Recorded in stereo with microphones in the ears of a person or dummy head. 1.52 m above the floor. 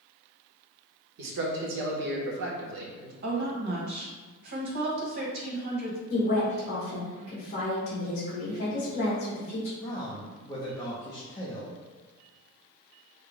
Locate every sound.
1.2 s a man speaking: 60° right (ahead or behind), 0.9 m
3.2 s a woman speaking: 55° right (ahead or behind), 1.0 m
6.1 s a woman speaking: 35° left (ahead or behind), 1.5 m
9.8 s a man speaking: 20° left (ahead or behind), 0.6 m